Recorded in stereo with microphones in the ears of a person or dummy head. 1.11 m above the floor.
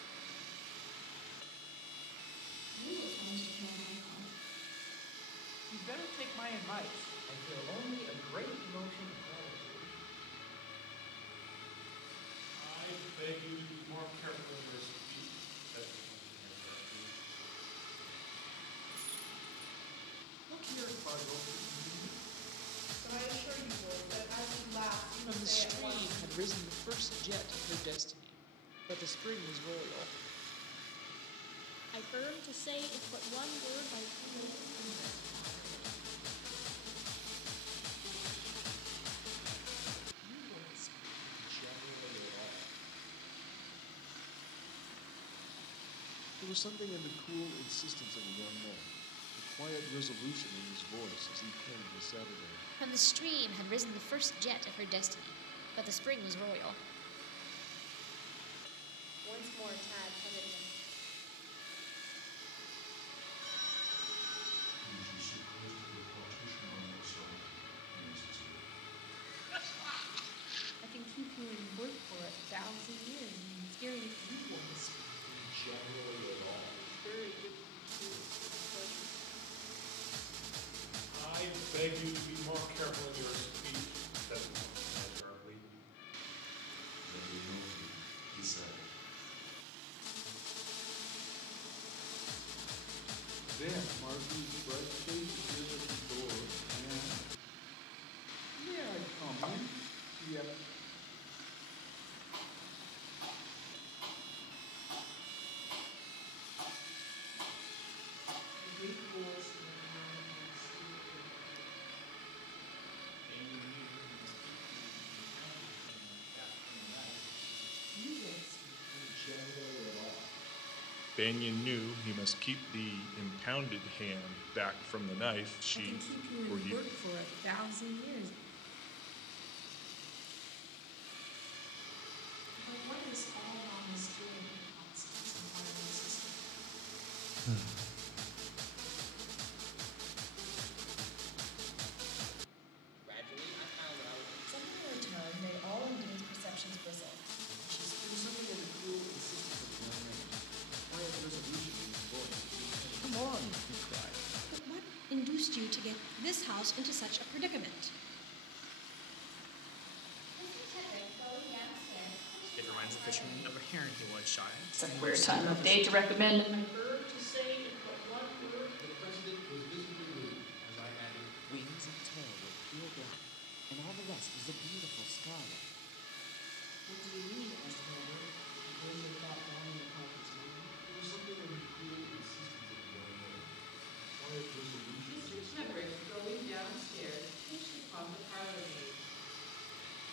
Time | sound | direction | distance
2.7 | a woman speaking | 60° right (ahead or behind) | 8 m
5.7 | a woman speaking | 5° left (ahead or behind) | 1.5 m
7.3 | a man speaking | 10° right (ahead or behind) | 5.5 m
12.6 | a man speaking | 75° right (ahead or behind) | 6.5 m
18.9 | keys jangling | 60° right (ahead or behind) | 1.9 m
20.5 | a man speaking | 85° right | 2.5 m
23.0 | a woman speaking | 45° right (ahead or behind) | 3.5 m
25.3 | a woman speaking | 20° right (ahead or behind) | 0.7 m
31.9 | a woman speaking | 25° left (ahead or behind) | 0.6 m
34.2 | a woman speaking | 50° right (ahead or behind) | 5 m
40.2 | a man speaking | 65° right (ahead or behind) | 1.5 m
46.4 | a man speaking | 25° left (ahead or behind) | 0.7 m
52.8 | a woman speaking | 65° right (ahead or behind) | 0.7 m
59.2 | a woman speaking | 15° right (ahead or behind) | 2.5 m
63.4 | a phone ringing | 40° right (ahead or behind) | 1.2 m
64.8 | a man speaking | 65° right (ahead or behind) | 6 m
69.1 | a cough | centre (ahead or behind) | 2.0 m
70.8 | a woman speaking | 10° left (ahead or behind) | 1.3 m
74.2 | a man speaking | 85° right | 3.5 m
76.8 | a woman speaking | 10° left (ahead or behind) | 2 m
81.1 | a man speaking | 45° right (ahead or behind) | 3.5 m
87.0 | a man speaking | 80° right | 5 m
93.5 | a man speaking | 10° left (ahead or behind) | 1.7 m
99.4 | tapping | 15° left (ahead or behind) | 1.1 m
102.3 | footsteps | 70° right (ahead or behind) | 6.5 m
108.6 | a woman speaking | 90° right | 4.5 m
113.3 | a man speaking | 85° right | 7 m
117.9 | a man speaking | 80° right | 8 m
121.2 | a man speaking | 5° left (ahead or behind) | 0.5 m
125.8 | a woman speaking | 55° right (ahead or behind) | 1.2 m
132.6 | a woman speaking | 75° right (ahead or behind) | 8 m
137.4 | breathing | 40° right (ahead or behind) | 0.6 m
143.1 | a man speaking | 25° right (ahead or behind) | 2.5 m
144.5 | a woman speaking | 35° right (ahead or behind) | 3.5 m
148.0 | a man speaking | 55° right (ahead or behind) | 2 m
153.0 | a man speaking | 15° left (ahead or behind) | 0.6 m
154.5 | a woman speaking | 45° right (ahead or behind) | 1.3 m
160.3 | a woman speaking | 55° right (ahead or behind) | 5.5 m
162.6 | a man speaking | 70° left (ahead or behind) | 0.8 m
164.8 | a woman speaking | 15° right (ahead or behind) | 1.8 m
166.5 | a woman speaking | 70° right (ahead or behind) | 3 m
168.8 | a man speaking | 20° right (ahead or behind) | 4.5 m
171.5 | a man speaking | 25° left (ahead or behind) | 0.8 m
176.9 | a woman speaking | 35° right (ahead or behind) | 1.6 m
180.9 | a man speaking | 10° right (ahead or behind) | 4 m
185.1 | a woman speaking | centre (ahead or behind) | 5.5 m